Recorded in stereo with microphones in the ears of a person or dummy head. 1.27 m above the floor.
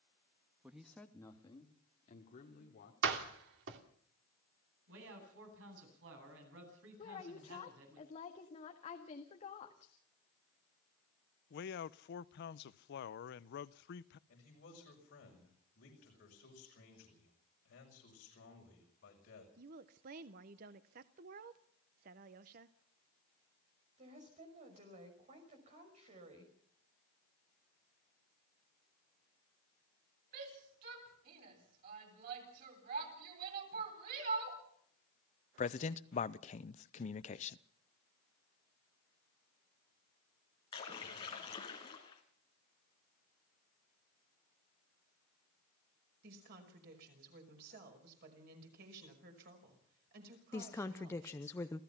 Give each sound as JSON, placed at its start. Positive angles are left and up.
{"t": 0.6, "sound": "a man speaking", "side_deg": -10, "distance_m": 1.4}
{"t": 3.0, "sound": "a door slam", "side_deg": -75, "distance_m": 2.5}
{"t": 4.9, "sound": "a man speaking", "side_deg": -80, "distance_m": 8.5}
{"t": 7.0, "sound": "a woman speaking", "side_deg": 35, "distance_m": 1.6}
{"t": 11.5, "sound": "a man speaking", "side_deg": 65, "distance_m": 0.6}
{"t": 14.3, "sound": "a man speaking", "side_deg": 60, "distance_m": 6.0}
{"t": 19.6, "sound": "a woman speaking", "side_deg": -55, "distance_m": 0.8}
{"t": 24.0, "sound": "a woman speaking", "side_deg": -40, "distance_m": 5.5}
{"t": 30.3, "sound": "a shout", "side_deg": -55, "distance_m": 9.0}
{"t": 35.6, "sound": "a man speaking", "side_deg": 35, "distance_m": 0.7}
{"t": 40.7, "sound": "a splash", "side_deg": 30, "distance_m": 3.0}
{"t": 46.2, "sound": "a woman speaking", "side_deg": -60, "distance_m": 6.0}
{"t": 50.5, "sound": "a woman speaking", "side_deg": 15, "distance_m": 0.7}